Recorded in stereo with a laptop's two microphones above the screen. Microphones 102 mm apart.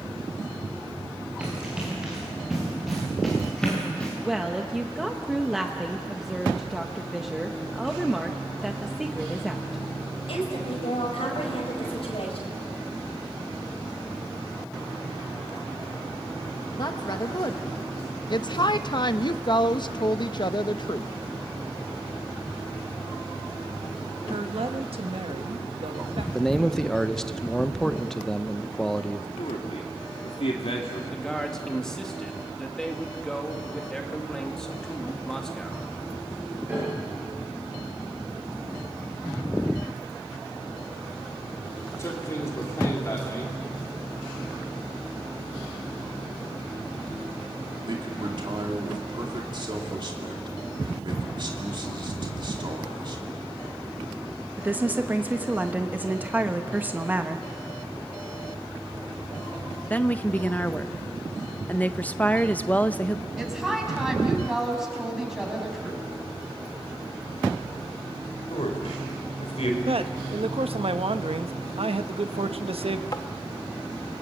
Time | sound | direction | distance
1.4 | running footsteps | 10° right (ahead or behind) | 8 m
4.2 | a woman speaking | 5° right (ahead or behind) | 0.9 m
10.3 | a woman speaking | 65° left (ahead or behind) | 5 m
16.7 | a woman speaking | 45° left (ahead or behind) | 0.9 m
18.3 | a woman speaking | 45° left (ahead or behind) | 0.6 m
24.3 | a woman speaking | 70° right (ahead or behind) | 1.4 m
26.3 | a man speaking | 5° left (ahead or behind) | 0.7 m
29.4 | a man speaking | 70° left (ahead or behind) | 2.5 m
31.1 | a man speaking | 5° left (ahead or behind) | 1.8 m
36.7 | a piano | 20° right (ahead or behind) | 9 m
42.0 | a man speaking | 30° left (ahead or behind) | 3 m
47.9 | a man speaking | 50° right (ahead or behind) | 2.5 m
54.6 | a woman speaking | 20° right (ahead or behind) | 1.0 m
59.9 | a woman speaking | 15° left (ahead or behind) | 0.6 m
63.4 | a woman speaking | 5° right (ahead or behind) | 5.5 m
68.5 | a man speaking | 80° left | 4 m
69.9 | a man speaking | 70° right (ahead or behind) | 0.8 m
73.1 | tapping | 40° left (ahead or behind) | 0.9 m